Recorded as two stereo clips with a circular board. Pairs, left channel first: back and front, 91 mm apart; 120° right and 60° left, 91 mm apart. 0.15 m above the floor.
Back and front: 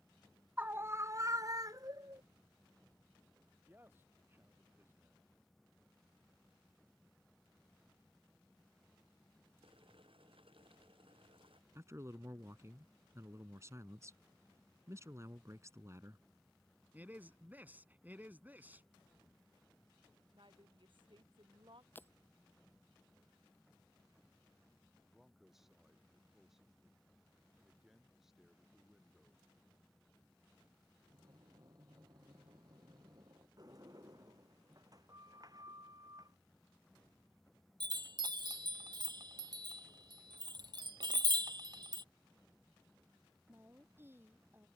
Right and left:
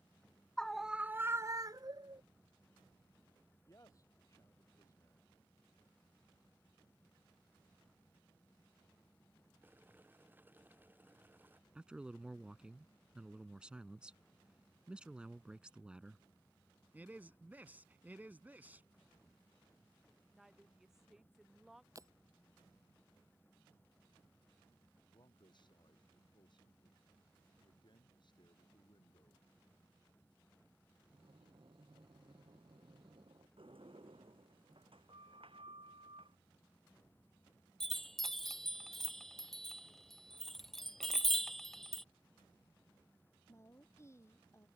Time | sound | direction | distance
0.6 | a scream | 45° right | ?
3.6 | a man speaking | 65° right | ?
9.6 | boiling | 10° right | ?
11.8 | a man speaking | 10° right | ?
16.9 | a man speaking | 25° left | ?
20.3 | a woman speaking | 25° right | ?
21.9 | breaking glass | 110° left | ?
25.1 | a man speaking | 85° right | ?
31.1 | breathing | 40° left | ?
33.6 | a sliding door | 45° left | ?
37.8 | a chime | 35° right | ?
43.5 | a woman speaking | 65° right | ?